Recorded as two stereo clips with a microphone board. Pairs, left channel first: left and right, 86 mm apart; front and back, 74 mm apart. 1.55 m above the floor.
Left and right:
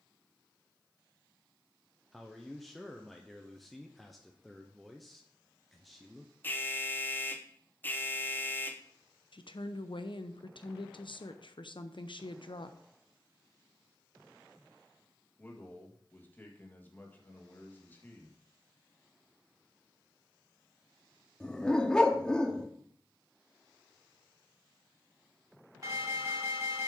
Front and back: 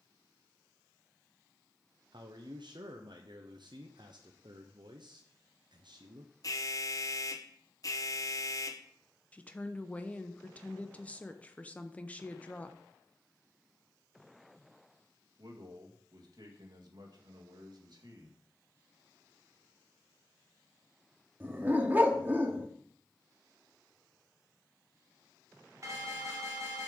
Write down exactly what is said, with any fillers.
"How are you sure, my dear Lucy?" asked a third voice, and she looked. She turned away and pretended to search for something she had dropped. Wiggle was taken as much unawares as he.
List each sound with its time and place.
2.1 s a man speaking: straight behind, 0.7 m
6.4 s an alarm: 25° left, 0.7 m
9.3 s a woman speaking: 70° left, 0.8 m
15.4 s a man speaking: 155° left, 1.8 m
21.4 s a dog barking: 160° left, 1.1 m
25.8 s an alarm: 135° right, 3 m